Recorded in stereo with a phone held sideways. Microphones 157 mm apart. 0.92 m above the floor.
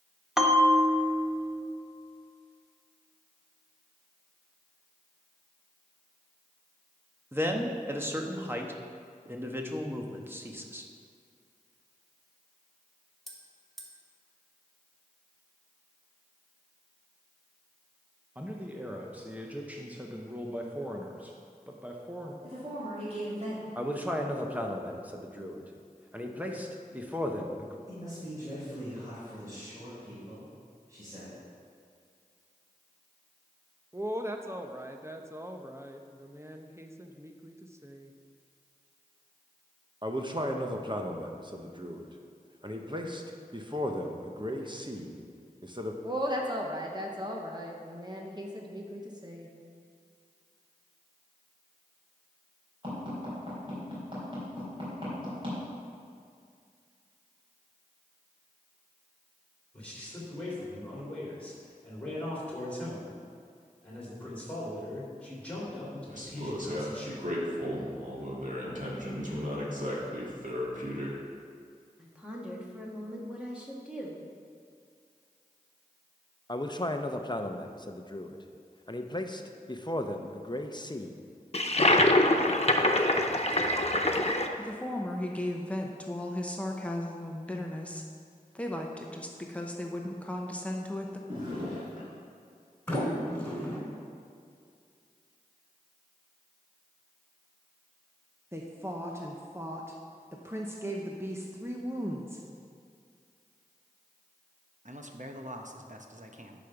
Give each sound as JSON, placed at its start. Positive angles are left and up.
{"t": 0.4, "sound": "a bell", "side_deg": -5, "distance_m": 1.1}
{"t": 7.3, "sound": "a man speaking", "side_deg": -15, "distance_m": 0.9}
{"t": 13.3, "sound": "a bell", "side_deg": 0, "distance_m": 1.2}
{"t": 18.4, "sound": "a man speaking", "side_deg": -10, "distance_m": 0.7}
{"t": 22.4, "sound": "a woman speaking", "side_deg": -45, "distance_m": 2.5}
{"t": 23.8, "sound": "a man speaking", "side_deg": -10, "distance_m": 0.9}
{"t": 27.9, "sound": "a man speaking", "side_deg": -25, "distance_m": 3.0}
{"t": 33.9, "sound": "a woman speaking", "side_deg": -20, "distance_m": 0.5}
{"t": 40.0, "sound": "a man speaking", "side_deg": -30, "distance_m": 0.8}
{"t": 46.0, "sound": "a woman speaking", "side_deg": -30, "distance_m": 0.9}
{"t": 52.8, "sound": "tapping", "side_deg": -35, "distance_m": 4.0}
{"t": 59.7, "sound": "a man speaking", "side_deg": 10, "distance_m": 3.0}
{"t": 66.1, "sound": "a man speaking", "side_deg": -60, "distance_m": 1.7}
{"t": 72.0, "sound": "a woman speaking", "side_deg": -5, "distance_m": 1.6}
{"t": 76.5, "sound": "a man speaking", "side_deg": 30, "distance_m": 0.6}
{"t": 81.5, "sound": "a toilet flushing", "side_deg": 45, "distance_m": 0.6}
{"t": 84.6, "sound": "a woman speaking", "side_deg": 10, "distance_m": 0.7}
{"t": 91.3, "sound": "a drawer", "side_deg": -35, "distance_m": 4.0}
{"t": 92.9, "sound": "a sliding door", "side_deg": 10, "distance_m": 3.5}
{"t": 98.5, "sound": "a woman speaking", "side_deg": -15, "distance_m": 0.7}
{"t": 104.8, "sound": "a man speaking", "side_deg": -55, "distance_m": 0.8}